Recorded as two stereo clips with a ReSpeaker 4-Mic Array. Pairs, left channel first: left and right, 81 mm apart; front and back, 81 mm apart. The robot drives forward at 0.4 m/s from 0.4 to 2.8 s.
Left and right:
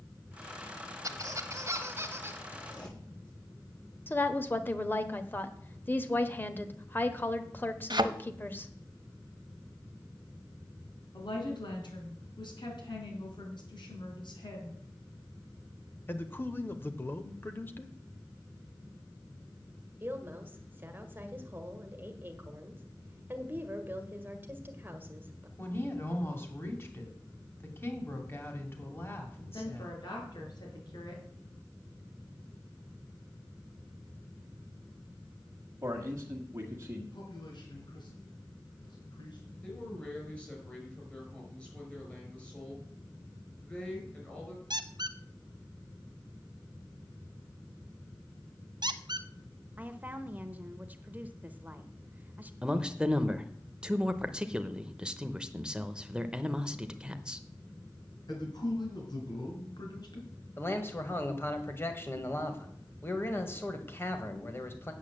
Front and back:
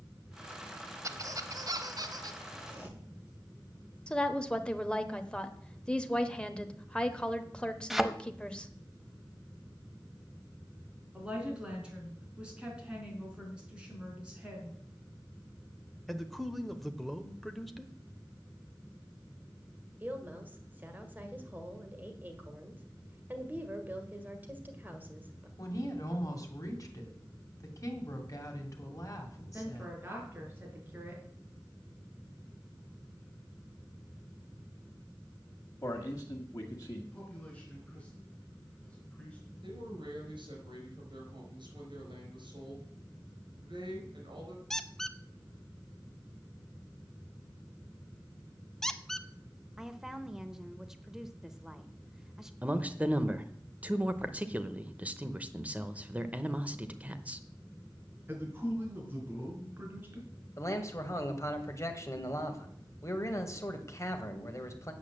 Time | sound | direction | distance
1.0 | a squeak | 135° right | 1.0 m
2.5 | a zipper | 115° left | 7.5 m
4.1 | a woman speaking | 65° left | 1.0 m
7.9 | a thud | 95° right | 0.7 m
11.1 | a woman speaking | 105° left | 4 m
16.1 | a man speaking | 90° left | 1.0 m
20.0 | a woman speaking | 135° right | 1.6 m
25.6 | a woman speaking | 35° left | 2.5 m
29.5 | a woman speaking | 115° left | 4.5 m
35.8 | a man speaking | 45° right | 1.6 m
37.1 | a man speaking | 75° left | 3.5 m
39.6 | a man speaking | 165° left | 5 m
44.7 | a squeak | 85° right | 0.6 m
49.8 | a woman speaking | 110° right | 0.8 m
52.6 | a man speaking | 150° right | 0.8 m
58.3 | a man speaking | 115° left | 4 m
60.6 | a man speaking | 40° left | 1.7 m